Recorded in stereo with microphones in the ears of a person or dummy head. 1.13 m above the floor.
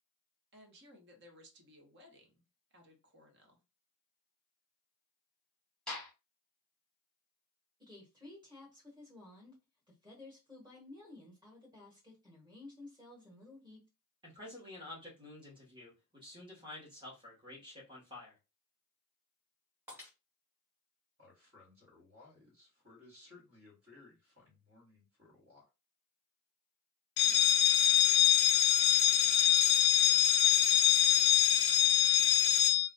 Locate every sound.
0.5 s a woman speaking: 50° right (ahead or behind), 0.7 m
5.9 s a gunshot: 5° left (ahead or behind), 0.8 m
7.8 s a woman speaking: 25° right (ahead or behind), 1.1 m
14.2 s a man speaking: 25° right (ahead or behind), 1.0 m
19.9 s breaking glass: 15° right (ahead or behind), 1.0 m
21.2 s a man speaking: 65° right (ahead or behind), 1.5 m
27.2 s a bell: 60° left (ahead or behind), 0.6 m